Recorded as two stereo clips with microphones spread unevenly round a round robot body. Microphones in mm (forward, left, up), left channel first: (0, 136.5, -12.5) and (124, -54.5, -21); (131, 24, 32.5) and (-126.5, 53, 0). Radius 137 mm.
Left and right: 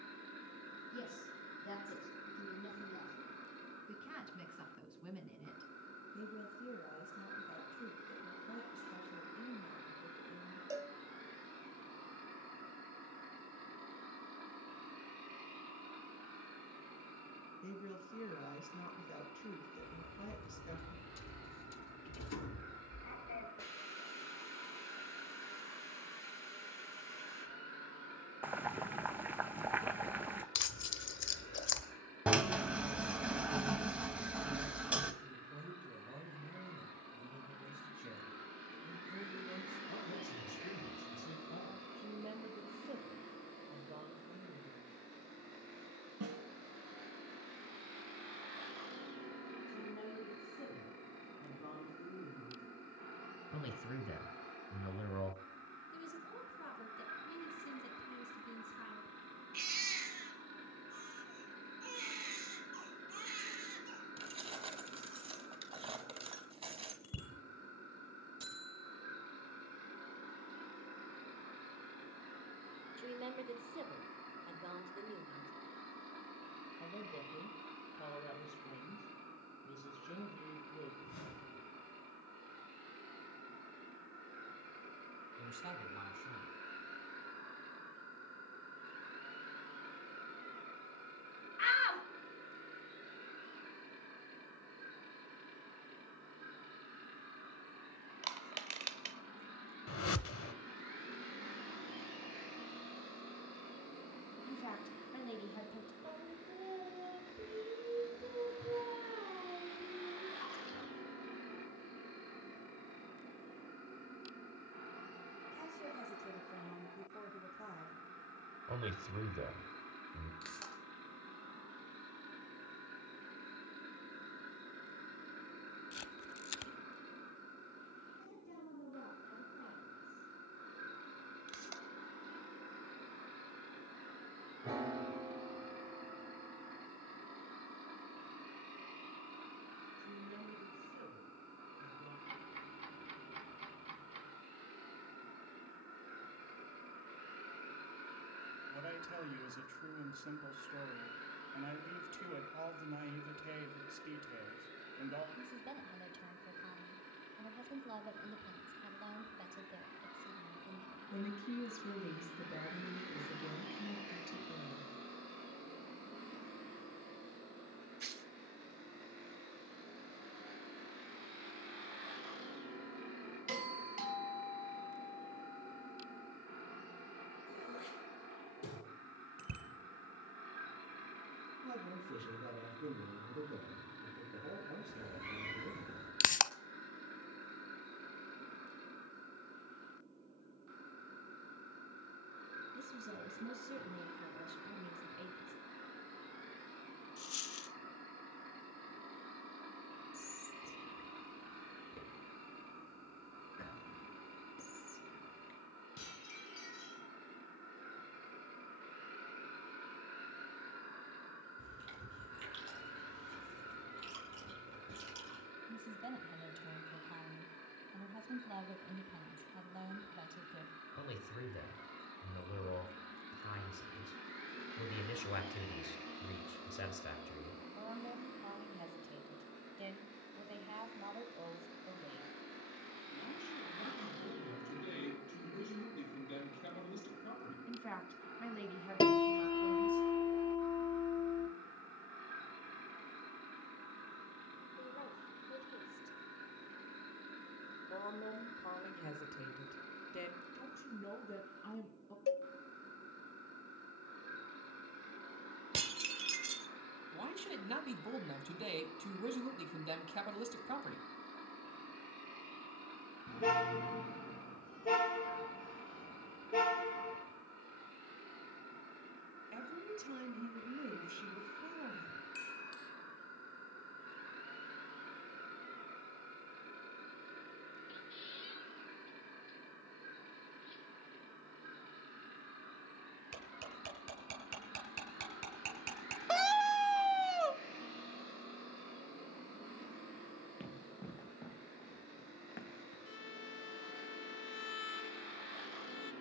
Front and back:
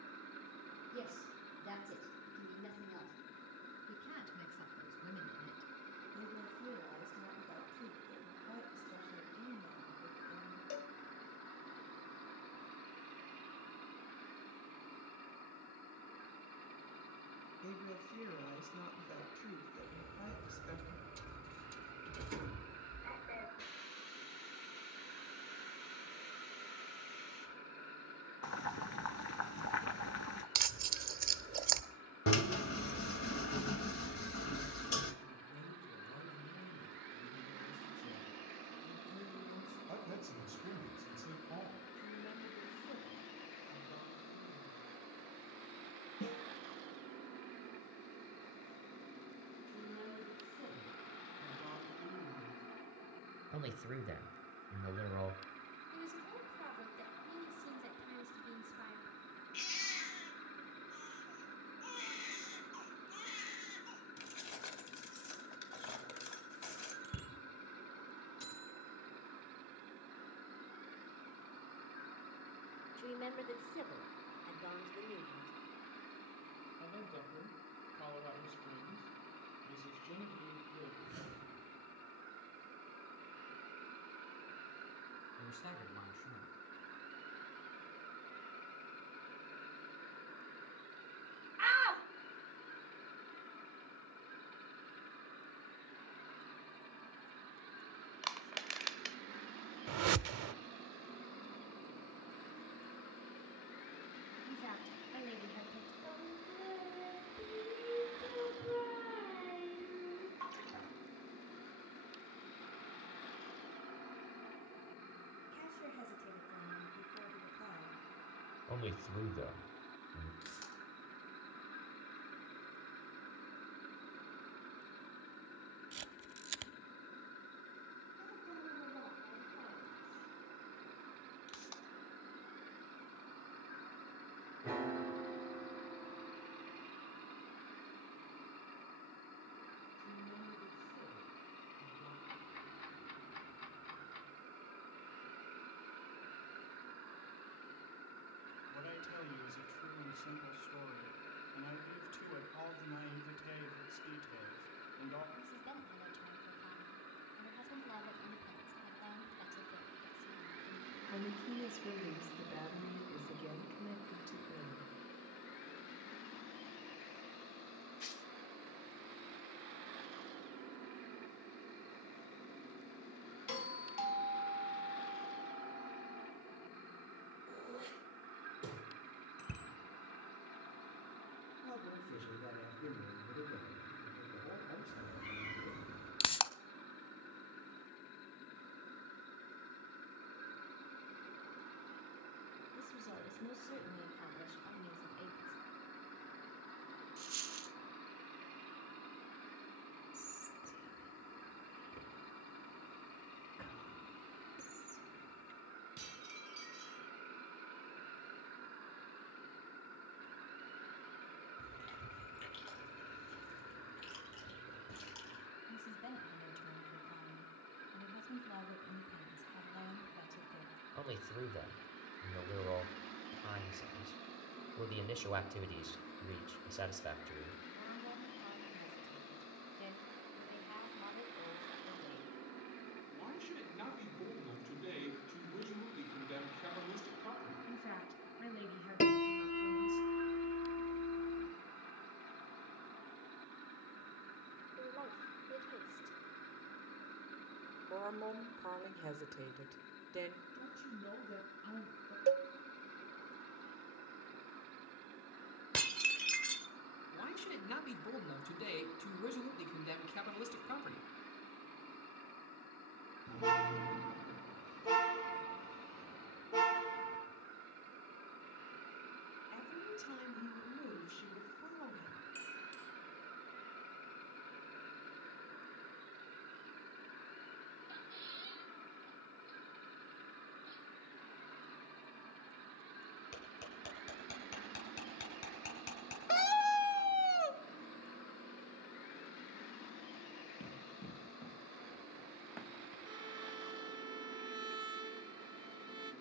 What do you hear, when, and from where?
0.9 s a woman speaking: 95° left, 4.5 m
3.9 s a woman speaking: 30° left, 3.5 m
6.1 s a woman speaking: 65° left, 9 m
10.7 s a cowbell: 20° left, 0.5 m
17.6 s a woman speaking: 65° left, 4 m
19.8 s a sliding door: 115° left, 1.7 m
23.6 s a hiss: 45° left, 4 m
28.4 s boiling: 25° left, 1.0 m
30.6 s tearing paper: 140° left, 0.8 m
32.3 s a drill: 25° left, 1.9 m
35.2 s a man speaking: 25° left, 5 m
39.9 s a man speaking: 105° left, 7 m
42.0 s a woman speaking: 5° right, 1.5 m
46.2 s a snare drum: 50° right, 6.5 m
49.7 s a woman speaking: 105° left, 3.5 m
53.5 s a man speaking: 145° left, 2.0 m
55.9 s a woman speaking: 140° left, 2.5 m
59.5 s a baby crying: 5° right, 3 m
64.2 s keys jangling: 5° left, 2 m
67.0 s a bicycle bell: 125° left, 3 m
68.4 s a buzzer: 10° left, 9 m
73.0 s a woman speaking: 40° right, 1.3 m
76.8 s a woman speaking: 65° left, 6.5 m
81.0 s a whoosh: 125° left, 5 m
85.4 s a man speaking: 50° right, 2.5 m
91.6 s a shout: 100° left, 1.8 m
98.2 s crushing: 105° right, 0.6 m
99.9 s a whoosh: 160° left, 0.6 m
104.5 s a woman speaking: 55° left, 3.5 m
106.0 s singing: 105° right, 0.9 m
110.4 s a splash: 95° left, 3 m
115.5 s a woman speaking: 50° left, 7.5 m
118.7 s a man speaking: 60° right, 1.4 m
120.4 s a pop: 35° left, 4.5 m
125.9 s a camera shutter: 125° left, 0.6 m
128.2 s a woman speaking: 85° left, 9 m
131.5 s a pop: 20° right, 1.6 m
134.6 s a piano: 120° right, 0.8 m
140.0 s a woman speaking: 40° right, 3.5 m
142.3 s ticking: 5° left, 3 m
148.7 s a man speaking: 15° right, 1.6 m
155.4 s a woman speaking: straight ahead, 1.9 m
161.1 s a woman speaking: 80° left, 3.5 m
168.0 s tearing paper: 15° right, 0.9 m
173.5 s a doorbell: 10° right, 4 m
177.5 s throat clearing: 100° left, 7 m
179.4 s a bicycle bell: 65° right, 2.5 m
181.6 s a man speaking: 10° right, 8 m
184.9 s a cat meowing: 25° left, 6 m
186.2 s a pop: 65° left, 0.5 m
192.7 s a woman speaking: 15° right, 4 m
197.2 s a dropped coin: 115° left, 0.6 m
200.1 s whispering: 75° left, 4 m
206.0 s dishes clattering: 120° left, 9 m
211.6 s chewing: 20° right, 6 m
215.7 s a woman speaking: 10° left, 2.5 m
220.9 s a man speaking: 115° left, 1.9 m
227.8 s a woman speaking: straight ahead, 2 m
233.1 s a man speaking: 85° left, 9.5 m
237.7 s a woman speaking: 40° left, 3.5 m
239.0 s a piano: 55° left, 1.4 m
244.8 s a woman speaking: 115° left, 1.7 m
247.9 s a woman speaking: 125° left, 1.0 m
250.5 s a woman speaking: 45° left, 5.5 m
252.3 s a cowbell: 155° left, 0.6 m
255.7 s dishes clattering: 100° right, 0.7 m
257.1 s a man speaking: 5° left, 2 m
263.3 s a car horn: 70° left, 4.5 m
269.5 s a woman speaking: 15° right, 2.5 m
272.4 s a chime: 75° left, 2 m
277.9 s a squeak: 95° left, 2.5 m
283.3 s cutlery clinking: 55° right, 4 m
286.3 s a scream: 30° left, 1.2 m
290.6 s running footsteps: 40° left, 3 m; by 292.9 s 90° left, 2 m
293.1 s a violin: 110° left, 0.6 m